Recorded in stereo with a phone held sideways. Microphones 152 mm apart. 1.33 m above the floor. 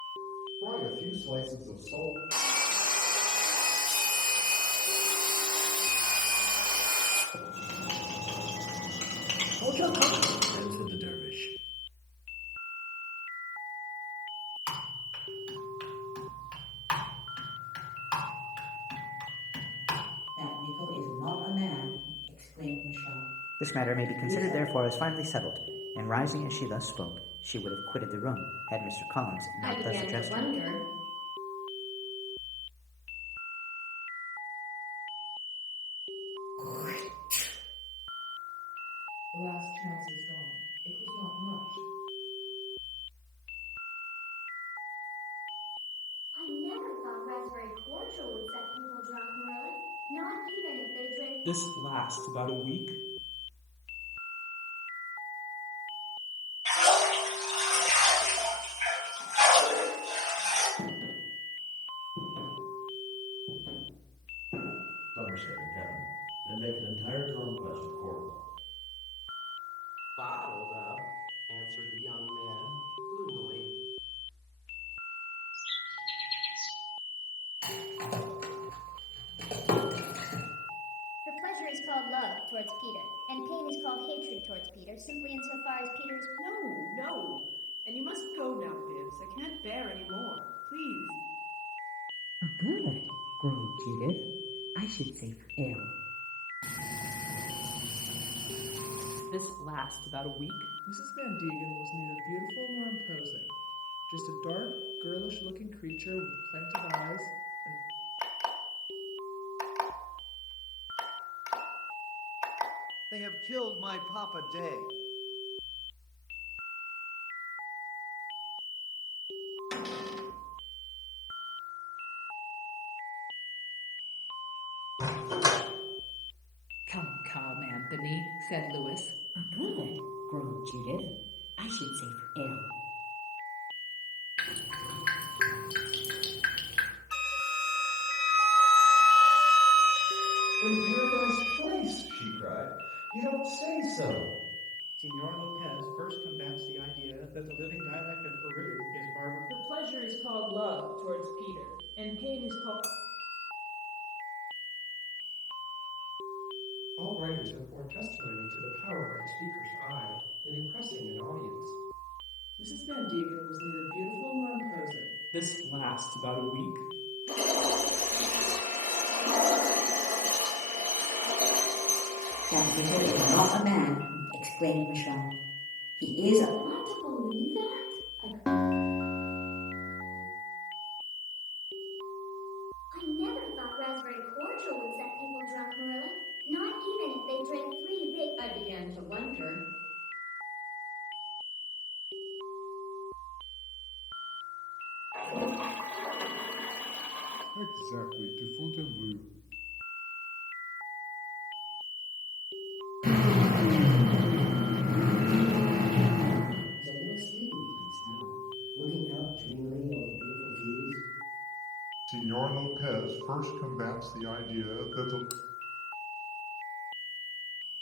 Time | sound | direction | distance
0.6 | a man speaking | 75° right (ahead or behind) | 4 m
2.3 | sawing | 60° right (ahead or behind) | 2 m
7.3 | writing | 45° left (ahead or behind) | 3 m
9.6 | a man speaking | 65° right (ahead or behind) | 1.2 m
14.7 | typing on a keyboard | 10° left (ahead or behind) | 3 m
20.4 | a woman speaking | 80° right | 5.5 m
23.6 | a man speaking | 15° left (ahead or behind) | 0.9 m
29.6 | a woman speaking | 85° right | 3.5 m
36.6 | throat clearing | 65° left (ahead or behind) | 3.5 m
39.3 | a woman speaking | 60° right (ahead or behind) | 5.5 m
46.3 | a woman speaking | 80° right | 6.5 m
51.5 | a woman speaking | 45° left (ahead or behind) | 1.3 m
56.6 | a splash | 50° right (ahead or behind) | 2.5 m
60.8 | footsteps | 65° right (ahead or behind) | 3 m
65.2 | a man speaking | 65° right (ahead or behind) | 4.5 m
70.2 | a woman speaking | 10° left (ahead or behind) | 3 m
75.5 | a bird | 35° left (ahead or behind) | 2 m
77.6 | a rattle | 75° right (ahead or behind) | 1.9 m
81.3 | a woman speaking | 55° left (ahead or behind) | 1.2 m
86.4 | a woman speaking | 50° right (ahead or behind) | 1.7 m
92.4 | a woman speaking | 75° right (ahead or behind) | 0.5 m
96.6 | frying | 30° right (ahead or behind) | 3 m
99.3 | a woman speaking | 10° left (ahead or behind) | 1.0 m
100.9 | a woman speaking | 70° left (ahead or behind) | 1.0 m
106.7 | an alarm clock | 25° right (ahead or behind) | 1.4 m
113.1 | a man speaking | 5° right (ahead or behind) | 0.6 m
119.7 | a cupboard door | centre (ahead or behind) | 2.5 m
125.0 | a dog barking | 25° right (ahead or behind) | 1.1 m
126.9 | a woman speaking | 80° left | 1.0 m
129.3 | a woman speaking | 45° right (ahead or behind) | 1.4 m
134.4 | dripping | 85° right | 1.8 m
137.1 | a flute | 5° left (ahead or behind) | 0.8 m
140.6 | a man speaking | 65° right (ahead or behind) | 4 m
145.0 | a man speaking | 65° right (ahead or behind) | 1.9 m
149.5 | a woman speaking | 50° right (ahead or behind) | 2.5 m
152.8 | a bell | 45° right (ahead or behind) | 0.6 m
157.0 | a man speaking | 80° right | 5 m
162.6 | a woman speaking | 80° right | 4 m
165.3 | a woman speaking | 55° left (ahead or behind) | 1.6 m
167.3 | hammering | 60° right (ahead or behind) | 5.5 m
172.5 | a woman speaking | 70° left (ahead or behind) | 2.5 m
176.6 | a woman speaking | 75° right (ahead or behind) | 4 m
178.5 | a guitar | 5° right (ahead or behind) | 1.3 m
182.9 | a woman speaking | 85° right | 4.5 m
188.4 | a woman speaking | 75° right (ahead or behind) | 5.5 m
195.1 | a toilet flushing | 10° right (ahead or behind) | 1.1 m
197.6 | a man speaking | 60° right (ahead or behind) | 0.9 m
203.0 | a drill | 75° right (ahead or behind) | 5.5 m
206.8 | a man speaking | 85° right | 5 m
212.1 | a man speaking | 25° right (ahead or behind) | 1.5 m
215.3 | chewing | 30° right (ahead or behind) | 0.6 m